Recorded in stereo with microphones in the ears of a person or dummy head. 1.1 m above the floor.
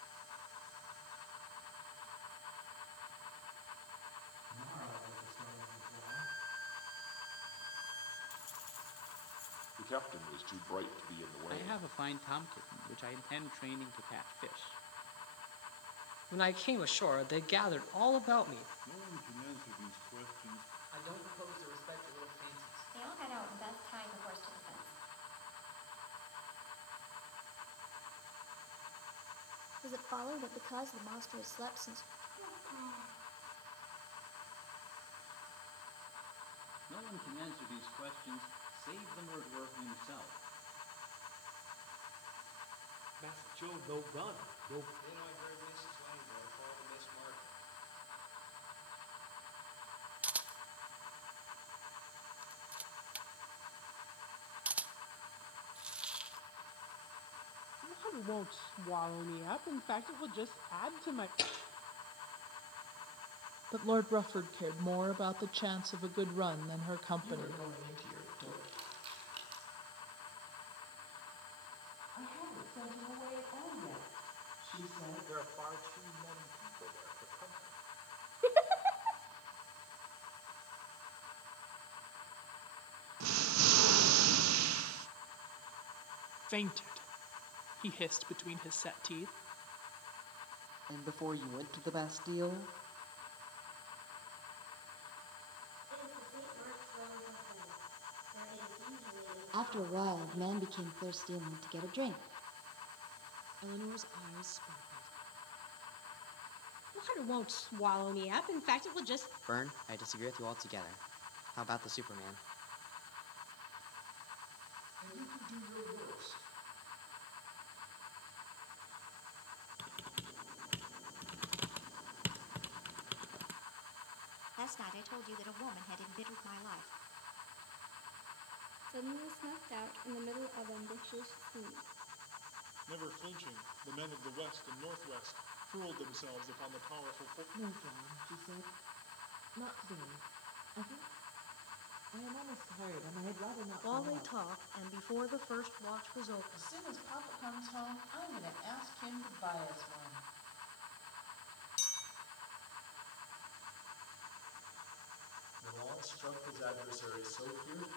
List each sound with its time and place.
4.5 s a man speaking: 55° right (ahead or behind), 7.5 m
6.1 s a flute: 70° right (ahead or behind), 10 m
8.3 s keys jangling: 80° left, 7 m
9.8 s a man speaking: 25° left (ahead or behind), 3 m
11.5 s a man speaking: 55° left (ahead or behind), 0.9 m
16.3 s a man speaking: 60° left (ahead or behind), 1.0 m
18.9 s a man speaking: 50° left (ahead or behind), 1.9 m
20.9 s a man speaking: 20° right (ahead or behind), 5.5 m
22.9 s a woman speaking: 10° right (ahead or behind), 7 m
29.8 s a woman speaking: 20° right (ahead or behind), 1.9 m
32.4 s a child speaking: 65° right (ahead or behind), 4 m
36.9 s a man speaking: 15° left (ahead or behind), 2.5 m
43.2 s a man speaking: 25° right (ahead or behind), 3.5 m
45.0 s a man speaking: 75° left (ahead or behind), 4.5 m
50.2 s a camera shutter: 5° right (ahead or behind), 0.7 m
55.8 s a dropped coin: 5° right (ahead or behind), 0.5 m
57.8 s a woman speaking: 30° left (ahead or behind), 0.6 m
61.4 s tearing paper: 20° left (ahead or behind), 4.5 m
63.7 s a woman speaking: 25° right (ahead or behind), 0.8 m
67.2 s a woman speaking: 10° left (ahead or behind), 7.5 m
68.6 s crushing: 35° right (ahead or behind), 8 m
72.2 s a woman speaking: 25° left (ahead or behind), 6 m
75.3 s a man speaking: 10° right (ahead or behind), 3 m
78.4 s a giggle: 5° right (ahead or behind), 0.8 m
83.2 s an explosion: 85° right, 0.7 m
86.5 s a woman speaking: 5° left (ahead or behind), 0.7 m
90.9 s a woman speaking: 10° right (ahead or behind), 1.6 m
95.9 s a woman speaking: 60° right (ahead or behind), 6 m
99.5 s a woman speaking: 25° right (ahead or behind), 1.0 m
103.6 s a woman speaking: 50° right (ahead or behind), 1.1 m
107.0 s a woman speaking: 50° left (ahead or behind), 1.1 m
109.5 s a man speaking: 20° left (ahead or behind), 0.7 m
115.0 s a woman speaking: 60° right (ahead or behind), 7 m
119.8 s typing on a keyboard: 5° right (ahead or behind), 0.7 m
124.6 s a woman speaking: 75° left (ahead or behind), 1.5 m
128.9 s a woman speaking: 40° right (ahead or behind), 1.5 m
132.9 s a man speaking: 35° right (ahead or behind), 1.4 m
137.5 s a woman speaking: 35° right (ahead or behind), 1.4 m
143.8 s a woman speaking: 75° left (ahead or behind), 1.4 m
146.5 s a woman speaking: 20° left (ahead or behind), 6.5 m
151.8 s a chime: 65° left (ahead or behind), 9.5 m
155.6 s a man speaking: 80° left, 7 m